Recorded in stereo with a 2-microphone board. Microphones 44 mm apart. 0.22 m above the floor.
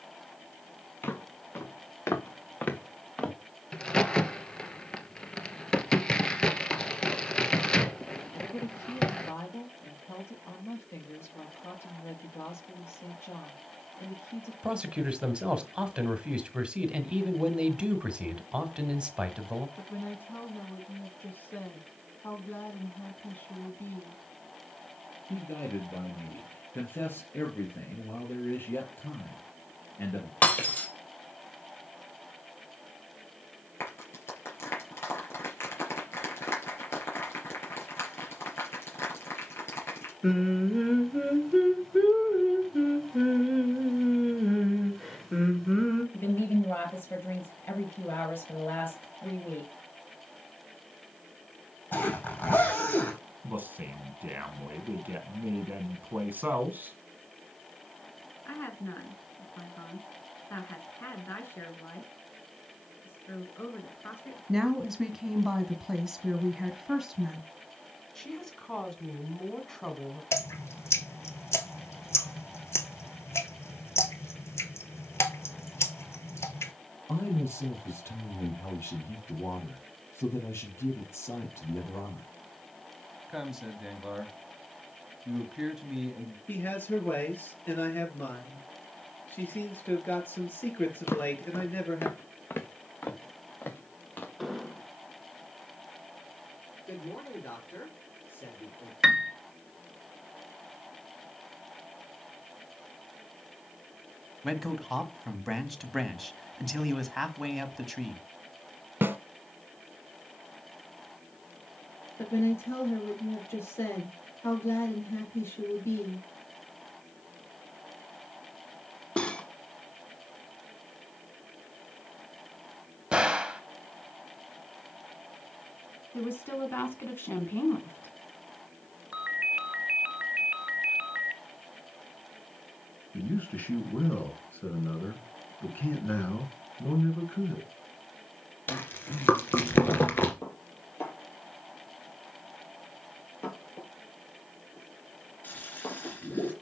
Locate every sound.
1.0 s footsteps: 50° left (ahead or behind), 2 m; by 3.4 s 20° left (ahead or behind), 2.5 m
3.7 s a crack: 20° left (ahead or behind), 1.2 m
8.3 s a woman speaking: 75° left (ahead or behind), 5.5 m
14.6 s a man speaking: 25° right (ahead or behind), 1.4 m
19.8 s a woman speaking: 45° left (ahead or behind), 2.5 m
25.3 s a man speaking: 50° left (ahead or behind), 4 m
30.4 s breaking glass: 40° left (ahead or behind), 4 m
33.8 s a clap: 70° left (ahead or behind), 4.5 m
40.2 s singing: 5° left (ahead or behind), 2.5 m
46.1 s a woman speaking: 55° left (ahead or behind), 5 m
51.9 s a zipper: 45° left (ahead or behind), 5.5 m
53.4 s a man speaking: 45° right (ahead or behind), 1.6 m
58.5 s a woman speaking: 60° left (ahead or behind), 3 m
64.5 s a woman speaking: 10° right (ahead or behind), 1.8 m
68.2 s a woman speaking: 10° left (ahead or behind), 2 m
70.3 s dripping: 85° left, 1.1 m
77.1 s a man speaking: 80° left, 5.5 m
83.3 s a man speaking: 10° right (ahead or behind), 1.4 m
86.5 s a man speaking: 50° left (ahead or behind), 4 m
91.1 s footsteps: 75° left (ahead or behind), 0.5 m; by 94.3 s 45° left (ahead or behind), 2.5 m
94.4 s an explosion: 5° left (ahead or behind), 1.5 m
96.9 s a man speaking: 50° left (ahead or behind), 4.5 m
99.0 s a piano: 15° right (ahead or behind), 1.4 m
104.4 s a man speaking: centre (ahead or behind), 1.6 m
109.0 s a snare drum: 55° right (ahead or behind), 1.2 m
112.2 s a woman speaking: 70° left (ahead or behind), 5 m
119.2 s cutlery clinking: 25° left (ahead or behind), 1.0 m
123.1 s a gunshot: 20° right (ahead or behind), 1.1 m
126.1 s a woman speaking: 55° left (ahead or behind), 2.5 m
129.1 s a ringtone: 30° right (ahead or behind), 0.7 m
133.1 s a man speaking: 45° left (ahead or behind), 3.5 m
138.7 s chewing: 55° left (ahead or behind), 1.9 m
140.4 s dishes clattering: 60° left (ahead or behind), 4 m
145.4 s a toilet flushing: 45° left (ahead or behind), 2.5 m